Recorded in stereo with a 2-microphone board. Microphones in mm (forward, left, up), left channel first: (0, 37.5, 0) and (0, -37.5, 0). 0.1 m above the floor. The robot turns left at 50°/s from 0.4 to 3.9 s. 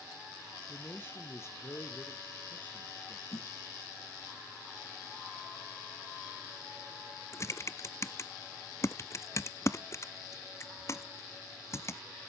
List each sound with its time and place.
0.7 s a man speaking: 135° left, 1.9 m; by 3.2 s 10° left, 1.9 m
3.3 s a snare drum: 50° left (ahead or behind), 1.2 m
7.3 s typing on a keyboard: 40° left (ahead or behind), 0.5 m